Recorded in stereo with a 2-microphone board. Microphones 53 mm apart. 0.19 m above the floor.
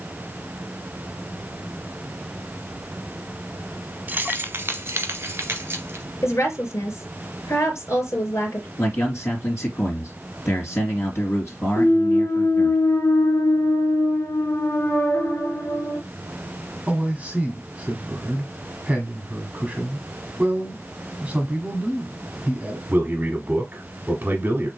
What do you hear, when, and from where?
4.1 s keys jangling: 35° right (ahead or behind), 1.0 m; by 6.0 s 45° right (ahead or behind), 2.5 m
6.2 s a woman speaking: 60° left (ahead or behind), 2.5 m
8.8 s a man speaking: 60° left (ahead or behind), 3 m
11.8 s a clunk: 65° left (ahead or behind), 1.1 m
16.9 s a man speaking: 25° right (ahead or behind), 1.3 m
22.9 s a man speaking: 30° right (ahead or behind), 1.2 m